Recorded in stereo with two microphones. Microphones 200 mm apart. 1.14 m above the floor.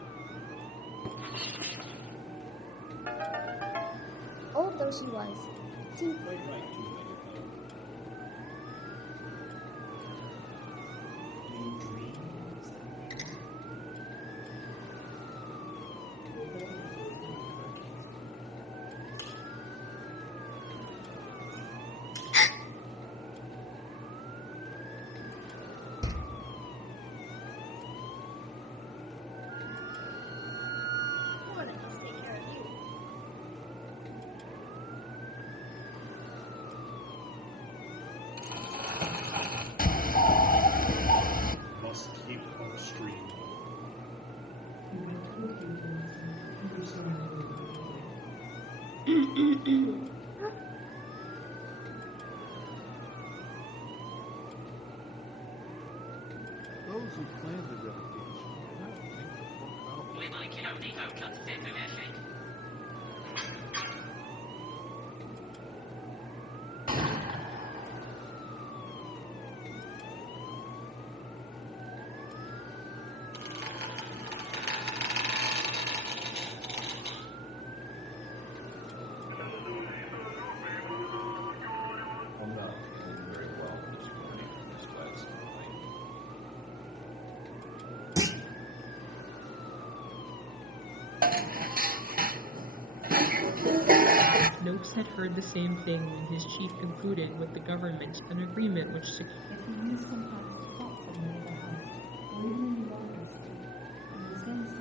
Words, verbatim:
Although she was too Those who planned the dedication did not think the full problem. We might get only go cut the bit of effort. Noakes had heard the same thing when his chief concluded with the government an agreement which secured. If he used some kind of stop from the other house, or even in the market, and the same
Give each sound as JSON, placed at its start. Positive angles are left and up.
{"t": 1.2, "sound": "a sneeze", "side_deg": -5, "distance_m": 2.5}
{"t": 3.1, "sound": "a ringtone", "side_deg": -10, "distance_m": 1.7}
{"t": 4.5, "sound": "a woman speaking", "side_deg": -20, "distance_m": 0.9}
{"t": 6.2, "sound": "a man speaking", "side_deg": -35, "distance_m": 3.0}
{"t": 11.3, "sound": "a man speaking", "side_deg": 0, "distance_m": 4.5}
{"t": 13.1, "sound": "a finger snap", "side_deg": 30, "distance_m": 6.0}
{"t": 16.3, "sound": "keys jangling", "side_deg": 20, "distance_m": 3.5}
{"t": 22.3, "sound": "a gasp", "side_deg": 70, "distance_m": 0.5}
{"t": 26.0, "sound": "a door slam", "side_deg": -15, "distance_m": 1.1}
{"t": 29.5, "sound": "a flute", "side_deg": -20, "distance_m": 0.8}
{"t": 31.5, "sound": "a woman speaking", "side_deg": -80, "distance_m": 2.5}
{"t": 38.4, "sound": "crumpling", "side_deg": -55, "distance_m": 2.5}
{"t": 39.8, "sound": "a bird", "side_deg": 45, "distance_m": 0.9}
{"t": 41.6, "sound": "a man speaking", "side_deg": -55, "distance_m": 2.0}
{"t": 44.9, "sound": "a woman speaking", "side_deg": -50, "distance_m": 8.5}
{"t": 49.1, "sound": "throat clearing", "side_deg": -75, "distance_m": 1.2}
{"t": 50.4, "sound": "a gasp", "side_deg": -10, "distance_m": 0.9}
{"t": 56.9, "sound": "a man speaking", "side_deg": 5, "distance_m": 0.6}
{"t": 60.1, "sound": "whispering", "side_deg": -5, "distance_m": 1.1}
{"t": 63.2, "sound": "a squeak", "side_deg": -5, "distance_m": 3.0}
{"t": 66.9, "sound": "a gunshot", "side_deg": -45, "distance_m": 4.5}
{"t": 73.3, "sound": "a squeak", "side_deg": -55, "distance_m": 3.5}
{"t": 79.3, "sound": "singing", "side_deg": -20, "distance_m": 2.5}
{"t": 82.4, "sound": "a man speaking", "side_deg": -70, "distance_m": 4.0}
{"t": 88.2, "sound": "a clunk", "side_deg": -15, "distance_m": 0.8}
{"t": 91.2, "sound": "dishes clattering", "side_deg": -50, "distance_m": 0.5}
{"t": 94.6, "sound": "a woman speaking", "side_deg": -85, "distance_m": 0.9}
{"t": 99.5, "sound": "a woman speaking", "side_deg": -30, "distance_m": 2.0}